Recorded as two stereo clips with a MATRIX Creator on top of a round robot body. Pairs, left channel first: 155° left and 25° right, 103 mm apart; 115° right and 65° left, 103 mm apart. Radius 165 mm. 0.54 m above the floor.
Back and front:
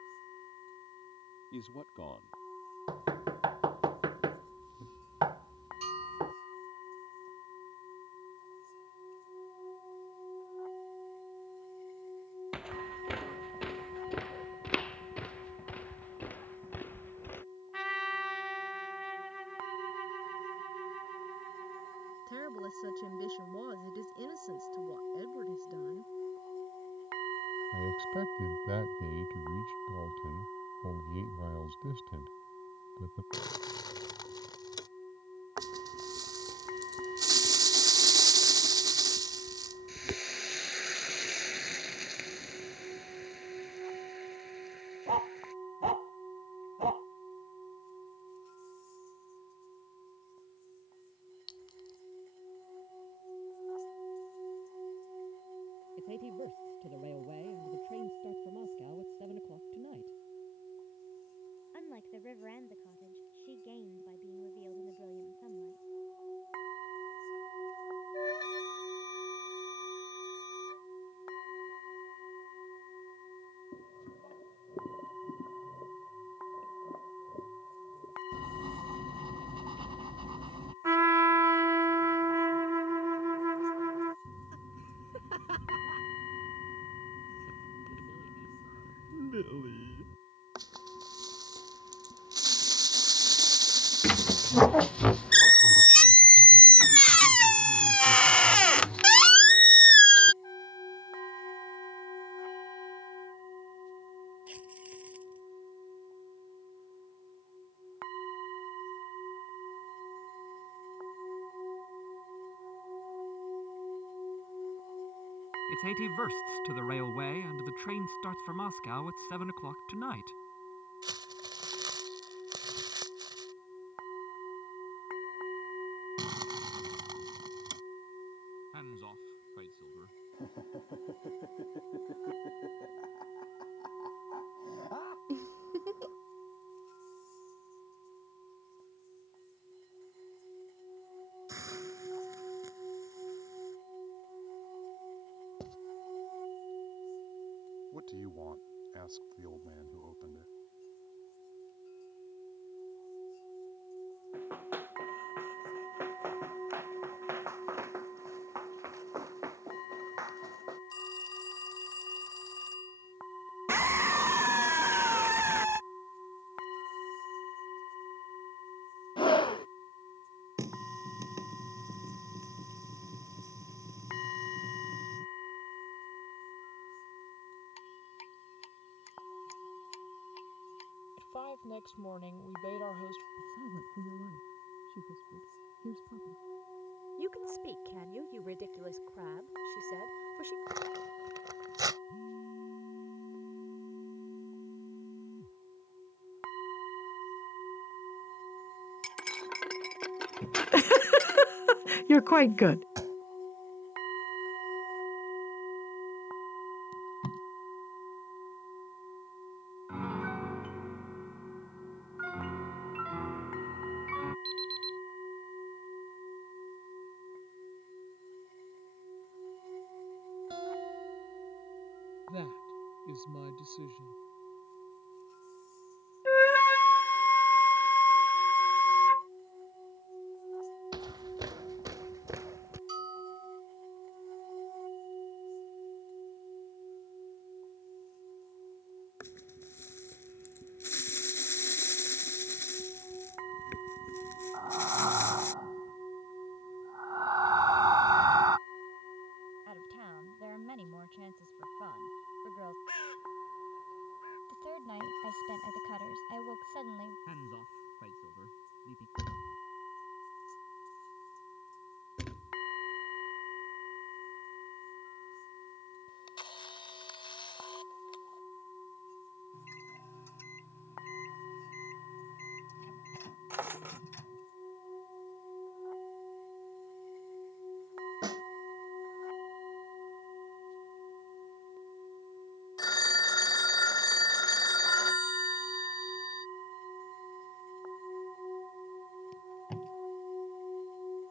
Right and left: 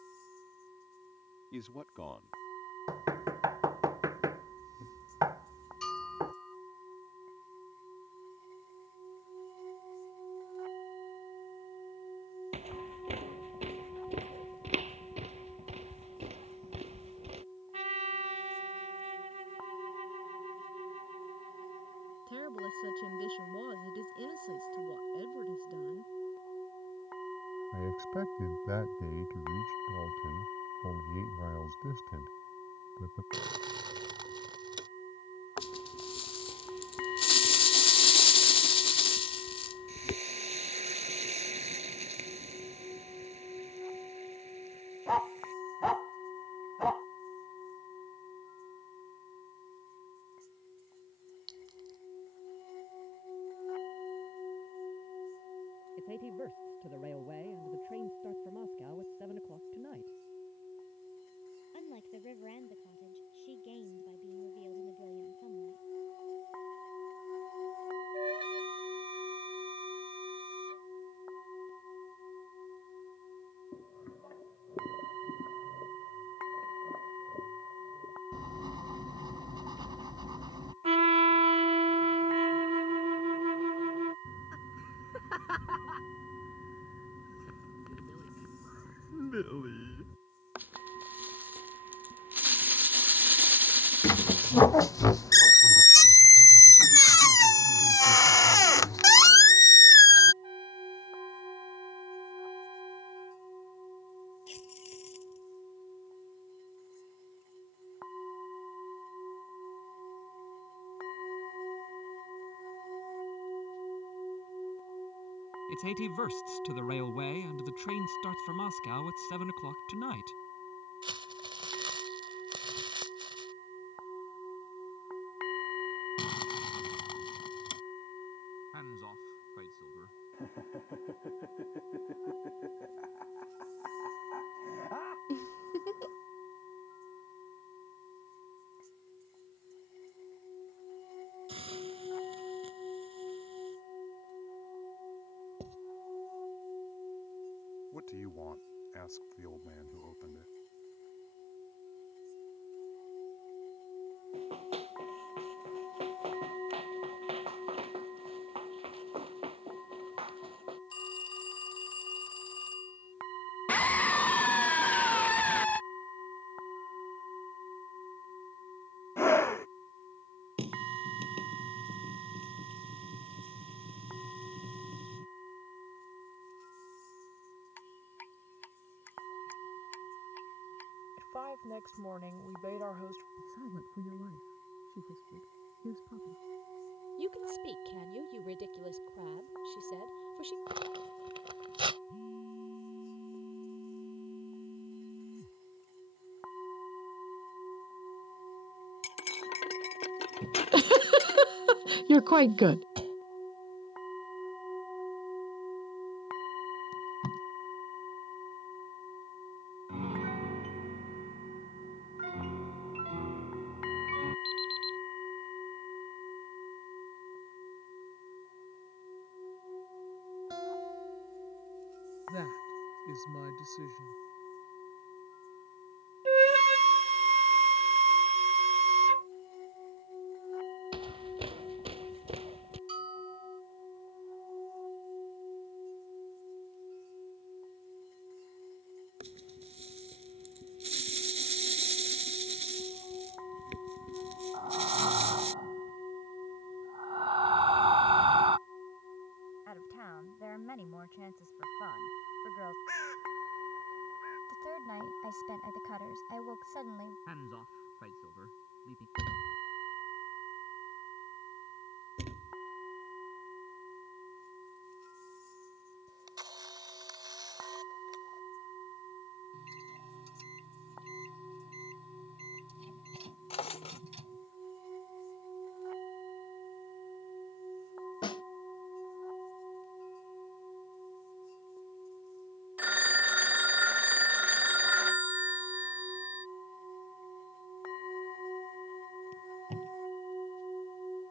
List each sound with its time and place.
1.5 s a man speaking: 160° left
2.9 s knocking: 15° left
5.8 s a bell: 30° right
12.5 s footsteps: 60° left; by 17.4 s 85° left
17.7 s a trumpet: 65° left
22.3 s a woman speaking: 30° left
27.7 s a man speaking: 10° left
33.3 s crumpling: 110° left
35.6 s a rattle: 75° right
39.9 s frying: 65° left
45.1 s a dog barking: 20° right
51.5 s a clink: 115° left
56.0 s a man speaking: 5° right
61.7 s a woman speaking: 130° right
68.1 s a flute: 105° left
73.7 s boiling: 175° right
78.3 s writing: 20° left
80.8 s a trumpet: 40° left
84.2 s laughter: 20° right
90.5 s a rattle: 5° left
94.0 s a squeak: 130° right
100.4 s a trumpet: 105° left
104.5 s keys jangling: 100° right
115.7 s a man speaking: 130° right
121.0 s crumpling: 25° left
126.2 s crumpling: 70° right
128.7 s a man speaking: 15° left
130.3 s laughter: 175° right
135.3 s a giggle: 65° right
141.5 s a hiss: 40° left
145.6 s writing: 75° left
147.9 s a man speaking: 55° right
154.3 s running footsteps: 50° left; by 160.8 s 35° left
160.9 s a phone ringing: 150° right
163.7 s a scream: 55° right
169.2 s a scream: 175° right
170.6 s a running tap: 40° left
177.8 s dripping: 175° left
181.2 s a woman speaking: 130° left
183.4 s a woman speaking: 10° left
187.2 s a woman speaking: 45° left
190.7 s tearing paper: 30° left
192.1 s a phone buzzing: 100° left
199.0 s cutlery clinking: 120° right
200.4 s a giggle: 95° left
202.9 s a pop: 35° left
206.9 s tape being pulled: 160° right
209.9 s a piano: 55° left
214.4 s an alarm clock: 70° right
220.5 s a guitar: 15° left
222.3 s a woman speaking: 10° left
226.2 s a flute: 85° left
230.9 s footsteps: 30° left; by 232.8 s 40° left
232.9 s a bell: 30° left
239.2 s a rattle: 90° left
244.5 s breathing: 35° left
249.7 s a woman speaking: 50° right
252.9 s a bird: 170° right
254.5 s a woman speaking: 10° left
257.3 s a man speaking: 150° left
259.2 s a thud: 105° left
262.2 s a thud: 75° left
266.1 s a camera shutter: 115° left
269.5 s a microwave: 90° left
273.5 s a drawer: 90° right
278.2 s a snare drum: 70° right
282.8 s a phone ringing: 135° left
289.3 s tape being pulled: 75° left